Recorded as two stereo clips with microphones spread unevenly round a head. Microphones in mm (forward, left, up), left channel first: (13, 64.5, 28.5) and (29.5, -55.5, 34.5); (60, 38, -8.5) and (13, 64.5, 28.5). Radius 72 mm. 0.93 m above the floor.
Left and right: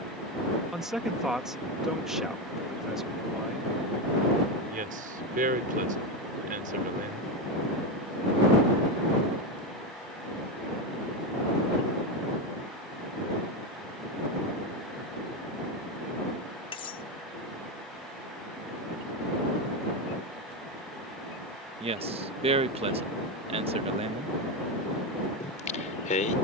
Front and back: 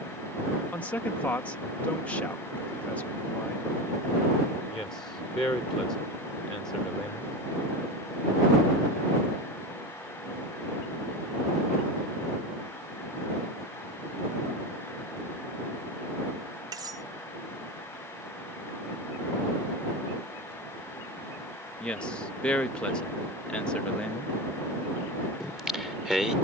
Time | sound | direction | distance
0.7 | a man speaking | 5° left | ?
4.7 | a man speaking | 105° right | ?
16.7 | cutlery clinking | 150° left | ?
21.8 | a man speaking | 60° right | ?
25.4 | singing | 70° left | ?